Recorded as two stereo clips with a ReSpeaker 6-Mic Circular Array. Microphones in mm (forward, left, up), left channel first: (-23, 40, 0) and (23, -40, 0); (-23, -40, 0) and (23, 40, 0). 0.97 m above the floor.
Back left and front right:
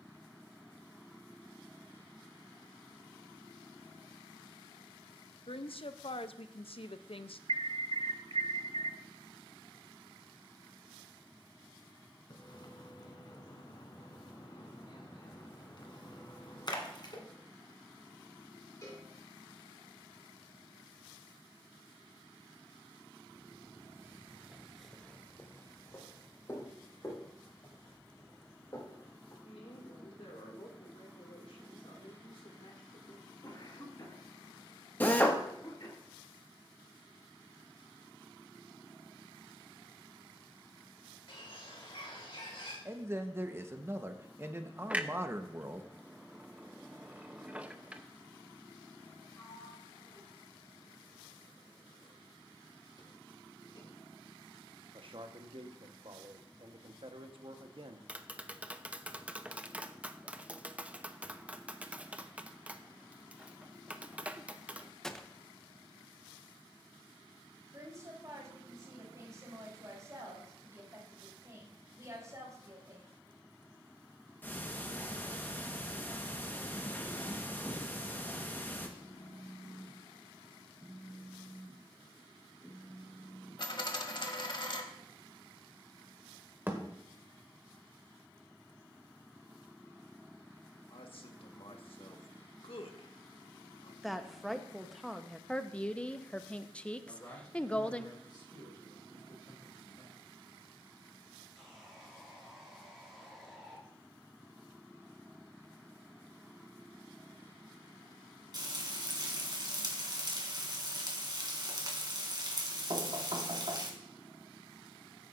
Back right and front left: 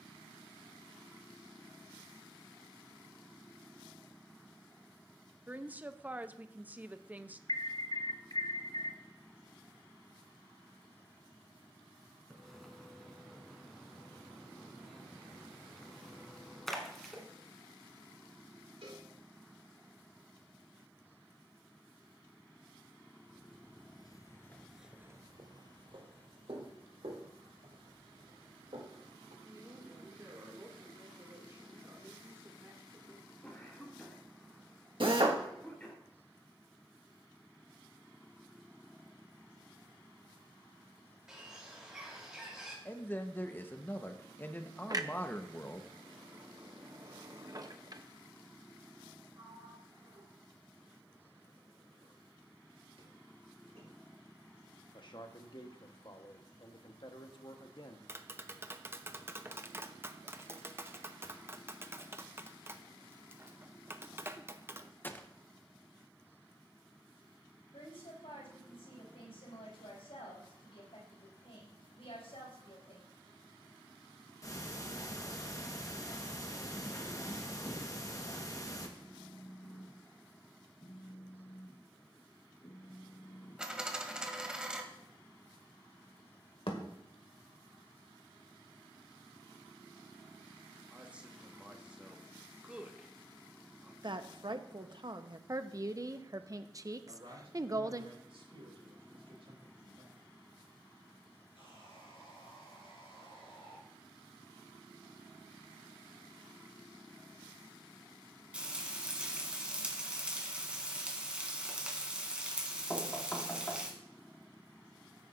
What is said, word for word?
For insofar as we conceive of things And then there is another, and in our modern world, a sharp engagement followed, and the Confederates were again. For insofar as we conceive of things similar to ourselves to be affected with pain, we ourselves feel pain. That frightful tongue. Her beauty, her pink cheeks, and golden...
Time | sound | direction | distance
5.5 | a woman speaking | 130° left | 0.6 m
7.5 | an alarm | 80° right | 0.5 m
12.3 | a splash | 155° left | 1.8 m
18.8 | a cowbell | 70° left | 3 m
23.3 | footsteps | 110° right | 2.0 m
29.4 | a woman speaking | 120° left | 3 m
33.1 | a cough | 165° left | 3 m
35.0 | a drill | 55° left | 1.5 m
41.3 | a bird | 145° left | 3 m
42.9 | a man speaking | 80° right | 0.9 m
44.9 | a clunk | 15° left | 0.7 m
49.4 | a sliding door | 75° left | 3 m
54.9 | a man speaking | 85° right | 1.1 m
58.1 | tapping | 10° left | 0.6 m
65.0 | a gunshot | 160° right | 0.8 m
67.7 | a woman speaking | 115° right | 5 m
74.4 | ticking | 170° right | 1.2 m
79.0 | a phone buzzing | 155° right | 1.5 m
83.6 | a dropped coin | 140° left | 1.2 m
86.7 | a thud | 130° right | 1.6 m
90.9 | a man speaking | 135° left | 1.4 m
94.0 | a woman speaking | 30° left | 0.8 m
95.5 | a woman speaking | 50° left | 0.6 m
97.0 | a man speaking | 65° left | 4.5 m
101.5 | sawing | 145° right | 5 m
108.5 | frying | 20° right | 2.5 m
112.9 | knocking | 45° right | 1.3 m